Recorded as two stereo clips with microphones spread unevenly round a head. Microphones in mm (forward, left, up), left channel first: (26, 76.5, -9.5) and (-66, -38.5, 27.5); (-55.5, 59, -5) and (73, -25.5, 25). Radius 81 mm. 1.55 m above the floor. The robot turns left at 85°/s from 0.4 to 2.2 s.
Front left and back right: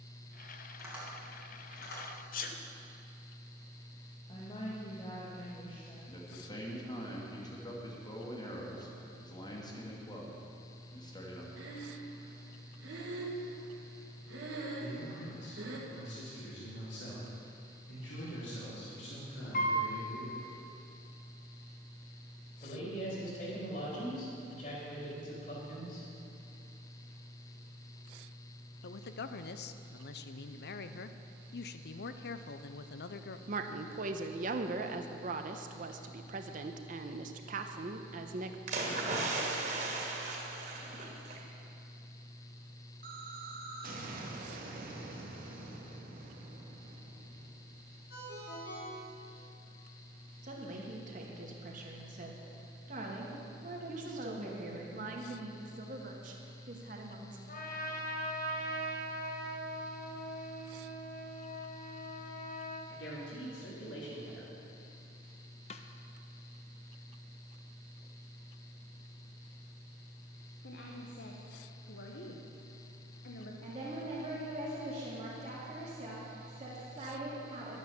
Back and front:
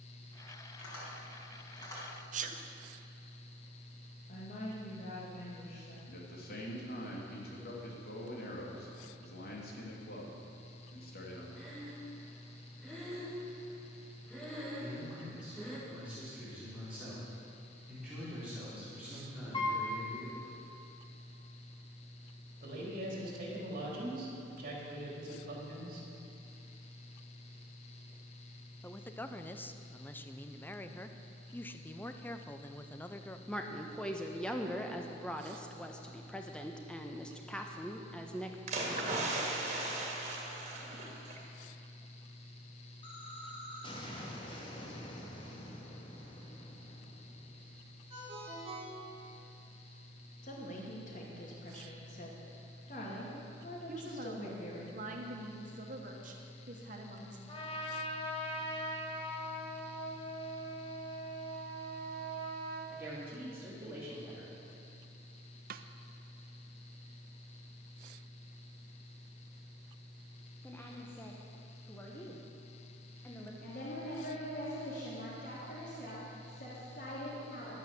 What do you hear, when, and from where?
0.8 s tapping: 170° left, 5.5 m; by 2.0 s 65° left, 5.5 m
2.3 s a sneeze: 10° left, 1.1 m
4.3 s a woman speaking: 110° left, 2.5 m
6.1 s a man speaking: 115° left, 2.5 m
11.6 s breathing: 125° right, 1.9 m
14.8 s a man speaking: 50° left, 4 m
19.5 s a piano: 80° left, 3 m
22.6 s a man speaking: 5° left, 4 m
28.8 s a man speaking: 70° left, 0.7 m
33.5 s a woman speaking: 125° right, 0.9 m
38.7 s a splash: 85° right, 1.9 m
43.0 s an explosion: 145° right, 1.6 m
48.1 s a ringtone: 20° left, 3 m
50.4 s a woman speaking: 165° right, 2.5 m
53.9 s a woman speaking: 80° right, 1.5 m
57.5 s a trumpet: 85° left, 2.5 m
62.9 s a woman speaking: 45° left, 2.5 m
65.7 s a snare drum: 10° right, 0.5 m
70.6 s a woman speaking: 70° left, 1.2 m
73.6 s a woman speaking: 175° right, 2.5 m